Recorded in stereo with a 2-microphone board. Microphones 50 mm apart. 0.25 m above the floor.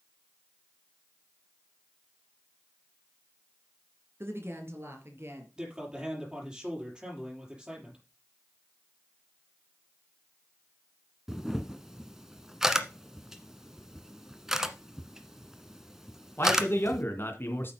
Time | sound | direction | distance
4.2 | a woman speaking | 55° right (ahead or behind) | 2.5 m
5.6 | a man speaking | 20° right (ahead or behind) | 6 m
11.3 | a camera shutter | 10° right (ahead or behind) | 1.2 m
16.4 | a man speaking | 45° left (ahead or behind) | 2.5 m